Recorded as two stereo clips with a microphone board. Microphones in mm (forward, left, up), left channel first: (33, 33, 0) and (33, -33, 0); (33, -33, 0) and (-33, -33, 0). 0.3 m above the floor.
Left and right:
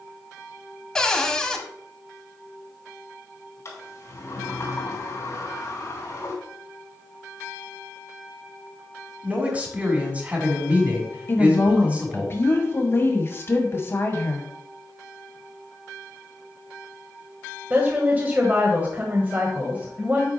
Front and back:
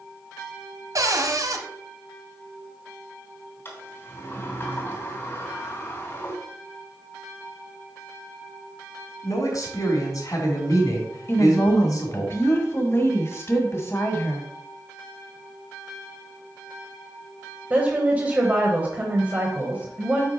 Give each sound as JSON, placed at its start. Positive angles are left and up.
{"t": 0.9, "sound": "a cupboard door", "azimuth_deg": 170, "distance_m": 1.0}
{"t": 3.6, "sound": "a sliding door", "azimuth_deg": 55, "distance_m": 3.5}
{"t": 9.2, "sound": "a man speaking", "azimuth_deg": -20, "distance_m": 3.0}
{"t": 11.3, "sound": "a woman speaking", "azimuth_deg": 45, "distance_m": 1.5}
{"t": 17.7, "sound": "a woman speaking", "azimuth_deg": -130, "distance_m": 1.3}